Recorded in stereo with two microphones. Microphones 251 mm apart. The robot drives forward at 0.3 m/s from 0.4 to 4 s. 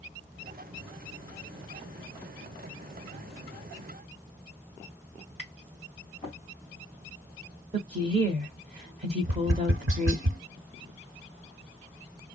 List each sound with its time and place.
5.4 s tapping: 25° left (ahead or behind), 3 m
7.7 s a woman speaking: 25° right (ahead or behind), 1.4 m
9.2 s tapping: 55° right (ahead or behind), 0.5 m